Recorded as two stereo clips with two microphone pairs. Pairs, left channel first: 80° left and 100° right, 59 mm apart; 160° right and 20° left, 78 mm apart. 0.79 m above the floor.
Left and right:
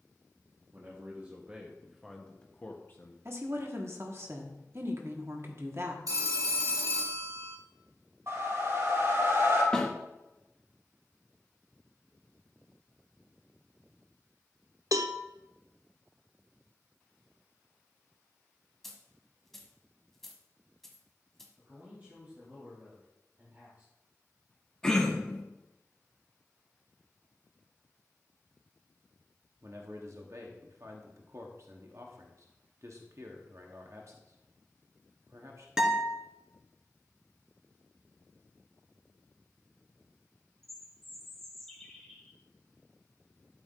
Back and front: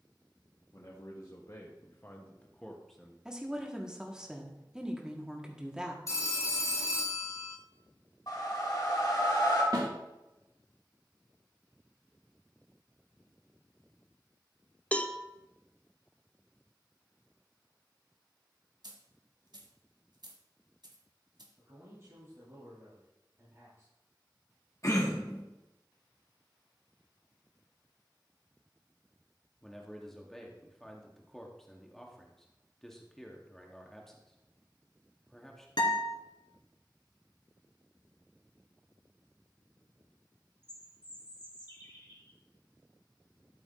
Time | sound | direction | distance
0.7 | a man speaking | 130° right | 1.5 m
3.2 | a woman speaking | 65° right | 1.6 m
6.1 | a phone ringing | 115° right | 1.4 m
8.3 | a whoosh | 130° right | 4 m
9.7 | a snare drum | 10° left | 2 m
14.9 | a cowbell | 90° right | 0.7 m
18.8 | a dropped coin | straight ahead | 1.5 m
21.6 | a man speaking | 35° right | 4.5 m
24.8 | throat clearing | 160° left | 1.7 m
29.6 | a man speaking | 80° right | 1.2 m
35.8 | a guitar | 175° right | 2.5 m
40.6 | a bird | 170° left | 2 m